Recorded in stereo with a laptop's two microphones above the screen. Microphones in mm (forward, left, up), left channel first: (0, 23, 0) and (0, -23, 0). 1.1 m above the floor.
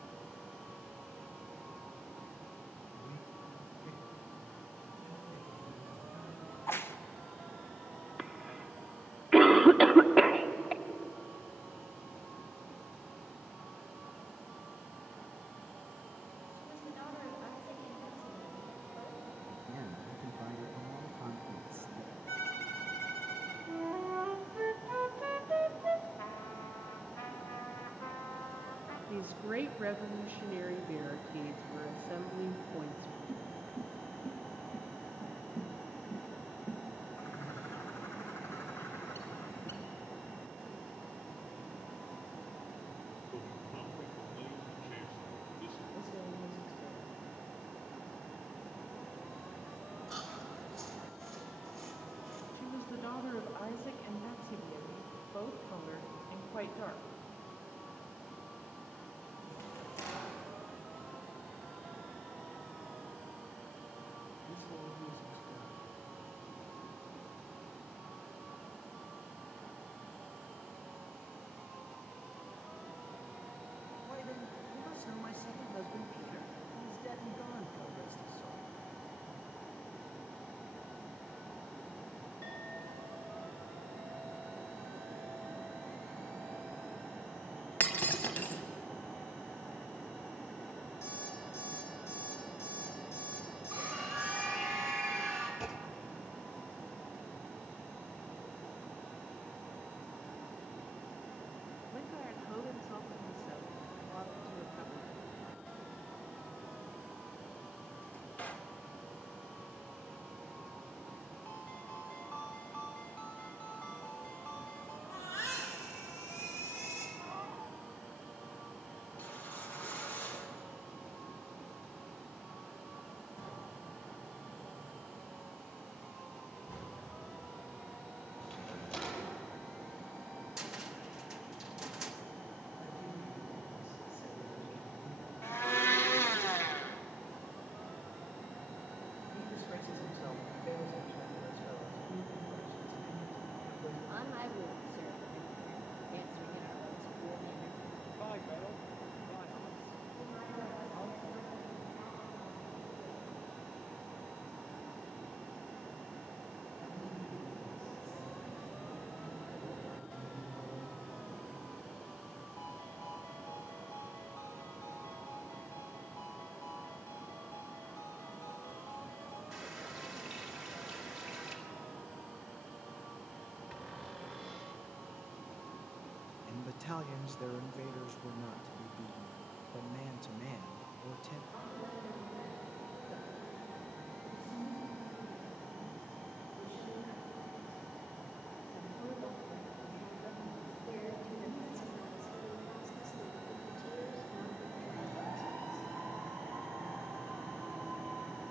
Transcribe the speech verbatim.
These great revolutionary barricades were assembling points. She was the daughter of Isaac and Matsibiemi, both colored and quite dark. This wall music style. Why then, you must know my second husband, Peter. He is dead and gone, God rest his soul. Lingard hove himself from the sofa and waddled to a cupboard. Fails to respect for his fellows who encroach his dignity and place... On my word, sir, I returned, answering in our most cool manner. Goodbye, Gretel. Goodbye, Hans. Goodbye, Hans. Hans. There's no one to ask about anything. I leave you with this, said the gentle and pure medieval melody. In battalions, their invaders were not to be beaten, but man to man, or ten. My beloved friends, look up, look up. It is soon to come against peace. We shall unite for peace. Sakura looked up and tried to recognize. There are two handsome eyes looking past us, not with tears, not with dry tears.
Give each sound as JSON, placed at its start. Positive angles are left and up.
{"t": 3.0, "sound": "a man speaking", "side_deg": 50, "distance_m": 1.4}
{"t": 6.5, "sound": "a crack", "side_deg": 55, "distance_m": 0.6}
{"t": 8.2, "sound": "a cough", "side_deg": 5, "distance_m": 1.1}
{"t": 16.5, "sound": "a woman speaking", "side_deg": 65, "distance_m": 4.5}
{"t": 19.4, "sound": "a man speaking", "side_deg": -55, "distance_m": 1.2}
{"t": 22.3, "sound": "a violin", "side_deg": 70, "distance_m": 2.5}
{"t": 23.7, "sound": "a flute", "side_deg": -25, "distance_m": 0.7}
{"t": 26.2, "sound": "a trumpet", "side_deg": 85, "distance_m": 1.5}
{"t": 29.1, "sound": "a woman speaking", "side_deg": -35, "distance_m": 0.6}
{"t": 33.3, "sound": "footsteps", "side_deg": -5, "distance_m": 1.2}
{"t": 35.6, "sound": "footsteps", "side_deg": 25, "distance_m": 1.4}
{"t": 37.2, "sound": "a bird", "side_deg": 75, "distance_m": 3.0}
{"t": 43.3, "sound": "a man speaking", "side_deg": 35, "distance_m": 3.5}
{"t": 45.9, "sound": "a man speaking", "side_deg": 10, "distance_m": 1.7}
{"t": 50.1, "sound": "chewing", "side_deg": 5, "distance_m": 2.5}
{"t": 52.5, "sound": "a woman speaking", "side_deg": 55, "distance_m": 1.6}
{"t": 59.5, "sound": "a crack", "side_deg": 70, "distance_m": 6.5}
{"t": 64.5, "sound": "a man speaking", "side_deg": 50, "distance_m": 2.0}
{"t": 74.1, "sound": "a man speaking", "side_deg": 35, "distance_m": 1.1}
{"t": 82.4, "sound": "a clink", "side_deg": 60, "distance_m": 7.0}
{"t": 87.8, "sound": "breaking glass", "side_deg": 40, "distance_m": 1.3}
{"t": 91.0, "sound": "an alarm clock", "side_deg": 65, "distance_m": 8.5}
{"t": 93.7, "sound": "a scream", "side_deg": 15, "distance_m": 4.0}
{"t": 95.6, "sound": "a clunk", "side_deg": -10, "distance_m": 0.9}
{"t": 101.9, "sound": "a woman speaking", "side_deg": 5, "distance_m": 1.2}
{"t": 108.0, "sound": "a drawer", "side_deg": 35, "distance_m": 1.2}
{"t": 111.5, "sound": "a ringtone", "side_deg": 30, "distance_m": 2.0}
{"t": 115.1, "sound": "a baby crying", "side_deg": 90, "distance_m": 3.5}
{"t": 117.2, "sound": "a cat meowing", "side_deg": -40, "distance_m": 0.6}
{"t": 119.1, "sound": "a whoosh", "side_deg": 40, "distance_m": 1.3}
{"t": 123.4, "sound": "a sliding door", "side_deg": 80, "distance_m": 8.0}
{"t": 128.4, "sound": "a crack", "side_deg": 30, "distance_m": 9.5}
{"t": 130.6, "sound": "a cupboard door", "side_deg": -15, "distance_m": 1.1}
{"t": 132.8, "sound": "a woman speaking", "side_deg": 65, "distance_m": 9.0}
{"t": 135.4, "sound": "a blender", "side_deg": 60, "distance_m": 1.0}
{"t": 139.3, "sound": "a man speaking", "side_deg": 55, "distance_m": 4.0}
{"t": 144.1, "sound": "a woman speaking", "side_deg": -50, "distance_m": 0.6}
{"t": 148.1, "sound": "a man speaking", "side_deg": 45, "distance_m": 0.8}
{"t": 150.1, "sound": "a woman speaking", "side_deg": 60, "distance_m": 4.5}
{"t": 156.8, "sound": "a woman speaking", "side_deg": 20, "distance_m": 6.5}
{"t": 162.6, "sound": "a ringtone", "side_deg": 85, "distance_m": 2.5}
{"t": 169.5, "sound": "a running tap", "side_deg": -10, "distance_m": 2.0}
{"t": 173.7, "sound": "a cupboard door", "side_deg": 10, "distance_m": 1.9}
{"t": 176.5, "sound": "a man speaking", "side_deg": 10, "distance_m": 0.5}
{"t": 181.5, "sound": "a woman speaking", "side_deg": 40, "distance_m": 4.5}
{"t": 184.2, "sound": "a woman speaking", "side_deg": 55, "distance_m": 2.0}
{"t": 190.9, "sound": "a woman speaking", "side_deg": 15, "distance_m": 2.5}
{"t": 194.9, "sound": "a clap", "side_deg": 65, "distance_m": 5.5}